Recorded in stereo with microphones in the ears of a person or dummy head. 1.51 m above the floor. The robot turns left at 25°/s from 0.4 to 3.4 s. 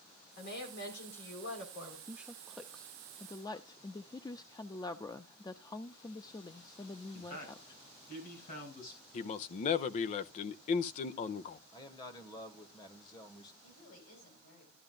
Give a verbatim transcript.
I may have mentioned to you Uniform. Two sharp clicks, and the light in the hideous candelabra that hung from the ceiling suddenly went out. Gibby found this. He must never be left in instant encore. I am not in love with Mademoiselle Mousquet. She really isn't very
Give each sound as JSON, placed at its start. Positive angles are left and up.
{"t": 0.4, "sound": "a woman speaking", "azimuth_deg": 130, "distance_m": 4.5}
{"t": 2.1, "sound": "a woman speaking", "azimuth_deg": -160, "distance_m": 0.5}
{"t": 7.1, "sound": "a man speaking", "side_deg": 60, "distance_m": 8.5}
{"t": 9.1, "sound": "a man speaking", "side_deg": 45, "distance_m": 0.6}
{"t": 11.7, "sound": "a man speaking", "side_deg": 30, "distance_m": 2.5}
{"t": 13.6, "sound": "a woman speaking", "side_deg": 80, "distance_m": 6.5}